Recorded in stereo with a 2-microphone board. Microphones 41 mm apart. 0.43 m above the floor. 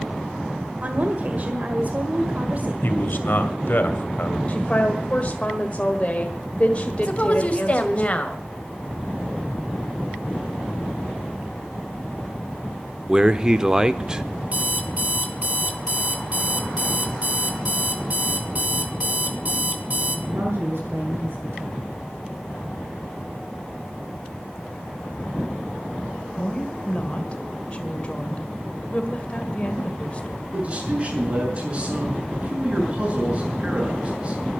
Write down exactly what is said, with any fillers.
On one occasion, I was holding a conversation. He was not deaf. She filed correspondence all day. Then she dictated answers. Suppose you stand now. Where he liked. While he was playing his guitar. Or not, June joined. We've left out the end of your story. The distinction led to some peculiar puzzles and paradoxes.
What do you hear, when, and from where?
0.8 s a woman speaking: 45° right (ahead or behind), 1.6 m
2.8 s a man speaking: 60° left (ahead or behind), 2.5 m
4.5 s a woman speaking: 35° left (ahead or behind), 1.4 m
7.0 s a woman speaking: 35° left (ahead or behind), 2.5 m
13.1 s a man speaking: 20° right (ahead or behind), 0.8 m
14.5 s an alarm clock: 45° right (ahead or behind), 2.5 m
20.3 s a woman speaking: 80° right, 8 m
26.4 s a woman speaking: 35° left (ahead or behind), 1.9 m
30.5 s a man speaking: 35° right (ahead or behind), 6.5 m